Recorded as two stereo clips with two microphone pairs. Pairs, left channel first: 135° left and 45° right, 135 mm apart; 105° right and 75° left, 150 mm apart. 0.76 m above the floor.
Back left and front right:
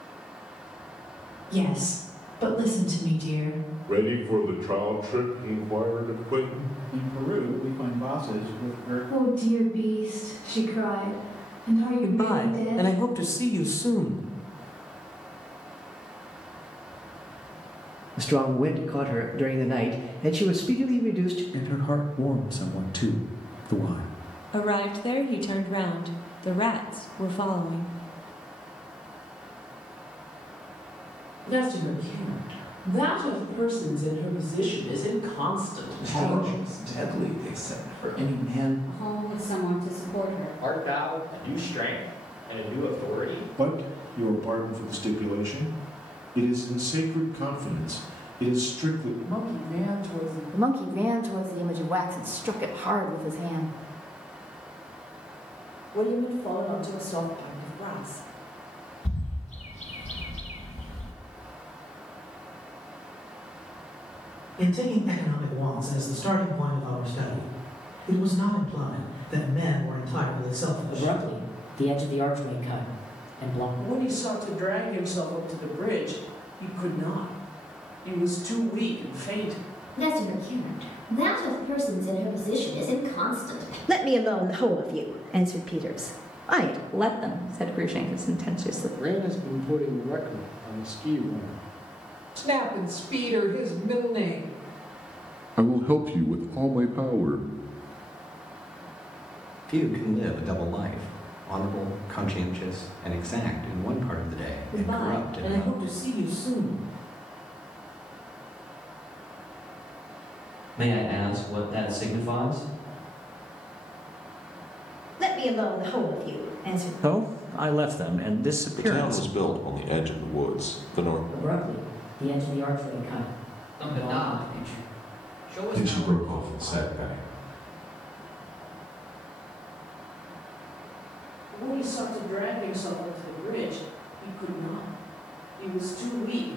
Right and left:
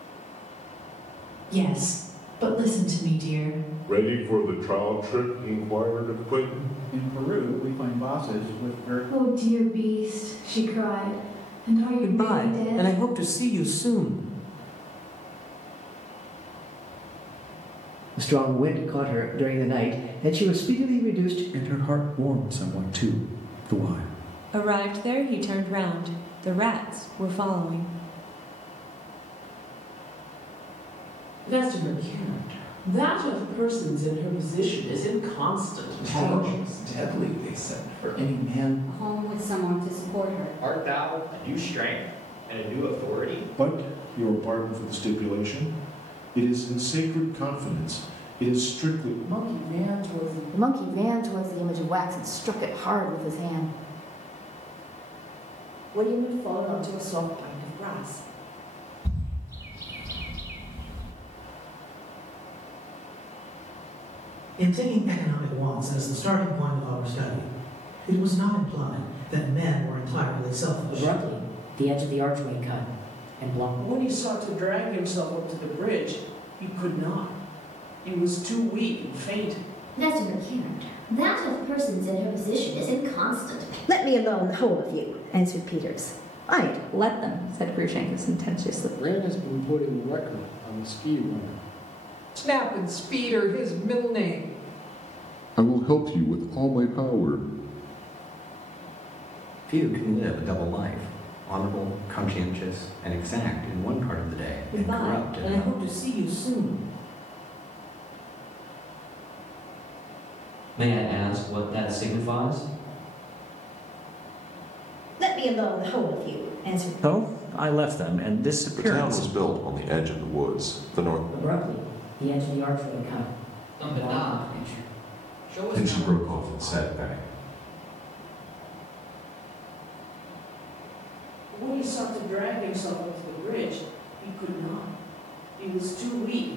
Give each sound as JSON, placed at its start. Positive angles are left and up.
{"t": 1.5, "sound": "a woman speaking", "azimuth_deg": 80, "distance_m": 3.5}
{"t": 3.9, "sound": "a man speaking", "azimuth_deg": 10, "distance_m": 1.7}
{"t": 6.9, "sound": "a man speaking", "azimuth_deg": 20, "distance_m": 1.4}
{"t": 9.1, "sound": "a woman speaking", "azimuth_deg": 55, "distance_m": 1.7}
{"t": 12.0, "sound": "a man speaking", "azimuth_deg": -165, "distance_m": 0.7}
{"t": 18.2, "sound": "a man speaking", "azimuth_deg": 45, "distance_m": 0.6}
{"t": 21.5, "sound": "a man speaking", "azimuth_deg": 105, "distance_m": 0.7}
{"t": 24.5, "sound": "a woman speaking", "azimuth_deg": 115, "distance_m": 0.7}
{"t": 31.5, "sound": "a woman speaking", "azimuth_deg": 85, "distance_m": 3.5}
{"t": 36.0, "sound": "a woman speaking", "azimuth_deg": 90, "distance_m": 3.5}
{"t": 38.9, "sound": "a woman speaking", "azimuth_deg": 115, "distance_m": 1.1}
{"t": 40.6, "sound": "a man speaking", "azimuth_deg": 80, "distance_m": 2.0}
{"t": 43.6, "sound": "a man speaking", "azimuth_deg": 15, "distance_m": 1.4}
{"t": 49.2, "sound": "a woman speaking", "azimuth_deg": 35, "distance_m": 1.8}
{"t": 50.5, "sound": "a woman speaking", "azimuth_deg": 20, "distance_m": 0.9}
{"t": 55.9, "sound": "a woman speaking", "azimuth_deg": 90, "distance_m": 2.0}
{"t": 59.0, "sound": "a bird", "azimuth_deg": 140, "distance_m": 1.1}
{"t": 64.6, "sound": "a man speaking", "azimuth_deg": 55, "distance_m": 2.5}
{"t": 70.9, "sound": "a man speaking", "azimuth_deg": 100, "distance_m": 1.3}
{"t": 73.8, "sound": "a woman speaking", "azimuth_deg": 70, "distance_m": 3.0}
{"t": 80.0, "sound": "a woman speaking", "azimuth_deg": 100, "distance_m": 3.5}
{"t": 83.9, "sound": "a woman speaking", "azimuth_deg": -130, "distance_m": 0.5}
{"t": 86.9, "sound": "a woman speaking", "azimuth_deg": 35, "distance_m": 1.0}
{"t": 89.0, "sound": "a man speaking", "azimuth_deg": -125, "distance_m": 0.9}
{"t": 92.4, "sound": "a woman speaking", "azimuth_deg": -15, "distance_m": 1.4}
{"t": 95.6, "sound": "a man speaking", "azimuth_deg": -105, "distance_m": 0.5}
{"t": 99.7, "sound": "a man speaking", "azimuth_deg": -155, "distance_m": 1.1}
{"t": 104.7, "sound": "a man speaking", "azimuth_deg": 85, "distance_m": 1.7}
{"t": 110.8, "sound": "a man speaking", "azimuth_deg": 40, "distance_m": 2.5}
{"t": 115.2, "sound": "a woman speaking", "azimuth_deg": 40, "distance_m": 2.5}
{"t": 117.0, "sound": "a man speaking", "azimuth_deg": 15, "distance_m": 0.5}
{"t": 118.8, "sound": "a man speaking", "azimuth_deg": 135, "distance_m": 0.7}
{"t": 121.3, "sound": "a man speaking", "azimuth_deg": 45, "distance_m": 1.7}
{"t": 123.8, "sound": "a man speaking", "azimuth_deg": 50, "distance_m": 2.5}
{"t": 125.7, "sound": "a man speaking", "azimuth_deg": 5, "distance_m": 1.9}
{"t": 131.5, "sound": "a woman speaking", "azimuth_deg": 85, "distance_m": 2.0}